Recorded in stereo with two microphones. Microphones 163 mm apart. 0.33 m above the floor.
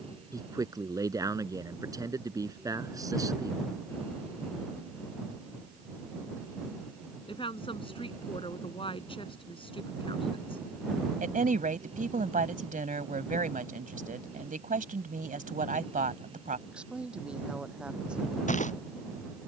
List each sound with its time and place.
0.3 s a man speaking: 20° right (ahead or behind)
7.3 s a woman speaking: 35° left (ahead or behind)
11.2 s a woman speaking: 55° right (ahead or behind)
16.7 s a woman speaking: 5° right (ahead or behind)
18.5 s footsteps: 50° left (ahead or behind)